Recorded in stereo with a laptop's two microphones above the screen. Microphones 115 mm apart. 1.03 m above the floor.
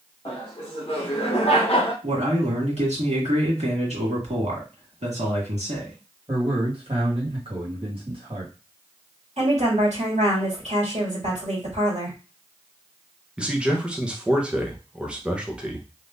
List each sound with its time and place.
0.2 s laughter: 55° left (ahead or behind), 1.2 m; by 1.9 s 50° left (ahead or behind), 0.7 m
2.0 s a man speaking: 75° right (ahead or behind), 1.9 m
6.3 s a man speaking: 50° right (ahead or behind), 1.6 m
9.4 s a woman speaking: 80° right, 1.8 m
13.4 s a man speaking: 10° right (ahead or behind), 0.7 m